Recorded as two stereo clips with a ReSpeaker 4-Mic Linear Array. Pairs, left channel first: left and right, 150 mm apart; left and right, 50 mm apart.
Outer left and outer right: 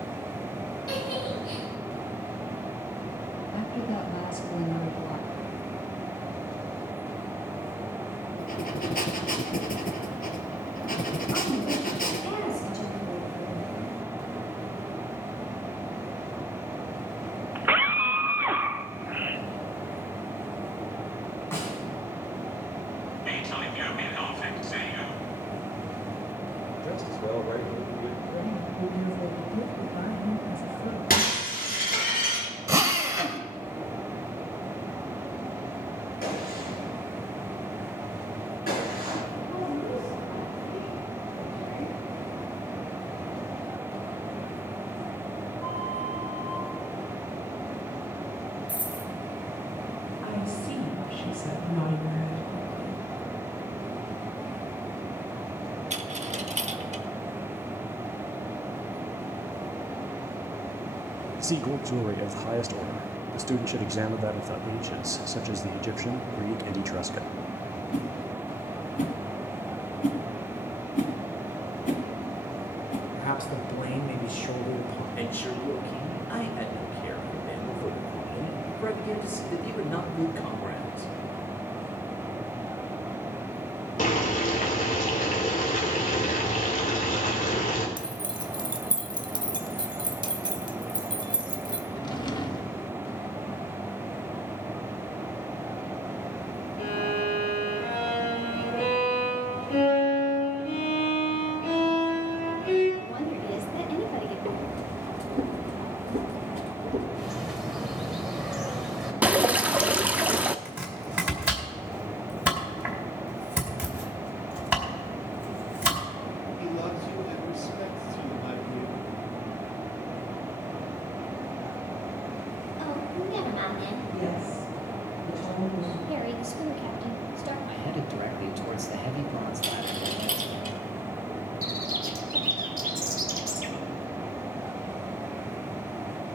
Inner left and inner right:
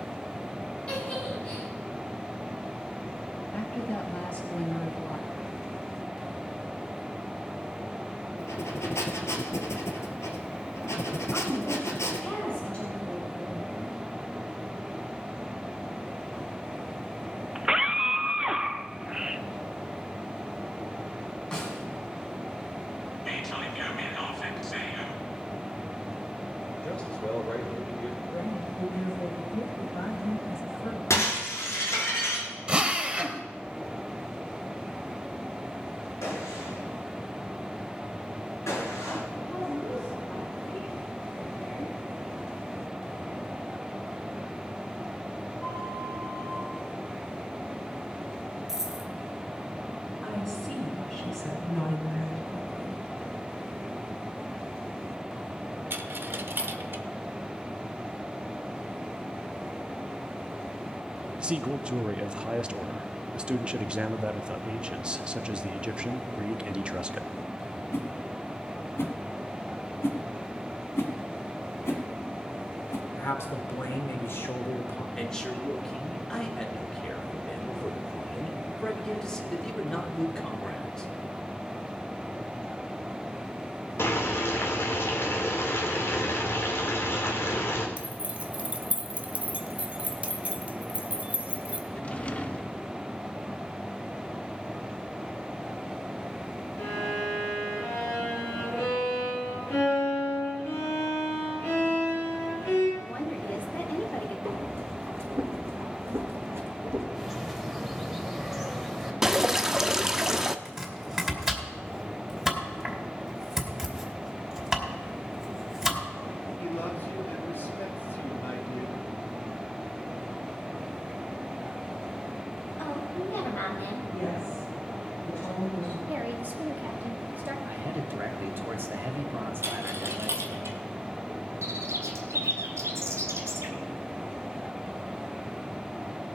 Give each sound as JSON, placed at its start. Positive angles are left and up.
{"t": 0.9, "sound": "a giggle", "side_deg": 25, "distance_m": 7.5}
{"t": 3.5, "sound": "a woman speaking", "side_deg": 35, "distance_m": 1.0}
{"t": 8.4, "sound": "breathing", "side_deg": 75, "distance_m": 2.0}
{"t": 11.3, "sound": "a woman speaking", "side_deg": 25, "distance_m": 4.0}
{"t": 17.6, "sound": "a scream", "side_deg": -15, "distance_m": 0.6}
{"t": 21.5, "sound": "a snare drum", "side_deg": 15, "distance_m": 3.5}
{"t": 23.2, "sound": "whispering", "side_deg": 5, "distance_m": 2.5}
{"t": 26.8, "sound": "a man speaking", "side_deg": 25, "distance_m": 2.5}
{"t": 28.2, "sound": "a woman speaking", "side_deg": 80, "distance_m": 3.0}
{"t": 31.1, "sound": "breaking glass", "side_deg": 70, "distance_m": 5.5}
{"t": 32.7, "sound": "a drill", "side_deg": -20, "distance_m": 1.2}
{"t": 36.2, "sound": "a gunshot", "side_deg": 70, "distance_m": 4.5}
{"t": 39.3, "sound": "a woman speaking", "side_deg": 25, "distance_m": 6.0}
{"t": 45.6, "sound": "a flute", "side_deg": 30, "distance_m": 6.5}
{"t": 48.7, "sound": "a dropped coin", "side_deg": -10, "distance_m": 1.5}
{"t": 50.2, "sound": "a woman speaking", "side_deg": 10, "distance_m": 6.5}
{"t": 55.9, "sound": "a dropped coin", "side_deg": -50, "distance_m": 0.9}
{"t": 61.4, "sound": "a man speaking", "side_deg": -20, "distance_m": 0.6}
{"t": 67.9, "sound": "a whoosh", "side_deg": 60, "distance_m": 1.8}
{"t": 73.2, "sound": "a man speaking", "side_deg": 60, "distance_m": 1.7}
{"t": 75.2, "sound": "a man speaking", "side_deg": 15, "distance_m": 1.8}
{"t": 84.0, "sound": "boiling", "side_deg": 60, "distance_m": 2.5}
{"t": 88.0, "sound": "keys jangling", "side_deg": -30, "distance_m": 0.9}
{"t": 91.9, "sound": "a drawer", "side_deg": 30, "distance_m": 0.6}
{"t": 96.8, "sound": "a violin", "side_deg": 55, "distance_m": 7.0}
{"t": 103.0, "sound": "a woman speaking", "side_deg": 35, "distance_m": 1.7}
{"t": 104.5, "sound": "breathing", "side_deg": -55, "distance_m": 3.5}
{"t": 107.1, "sound": "a bird", "side_deg": -5, "distance_m": 1.9}
{"t": 109.2, "sound": "dripping", "side_deg": -10, "distance_m": 0.6}
{"t": 110.7, "sound": "chopping", "side_deg": -10, "distance_m": 2.5}
{"t": 116.6, "sound": "a man speaking", "side_deg": 50, "distance_m": 1.9}
{"t": 122.8, "sound": "a woman speaking", "side_deg": 45, "distance_m": 3.5}
{"t": 124.1, "sound": "a woman speaking", "side_deg": 35, "distance_m": 5.5}
{"t": 126.1, "sound": "a woman speaking", "side_deg": -40, "distance_m": 1.6}
{"t": 127.7, "sound": "a man speaking", "side_deg": -45, "distance_m": 1.5}
{"t": 129.6, "sound": "a dropped coin", "side_deg": -60, "distance_m": 1.5}
{"t": 131.6, "sound": "a bird", "side_deg": -75, "distance_m": 1.5}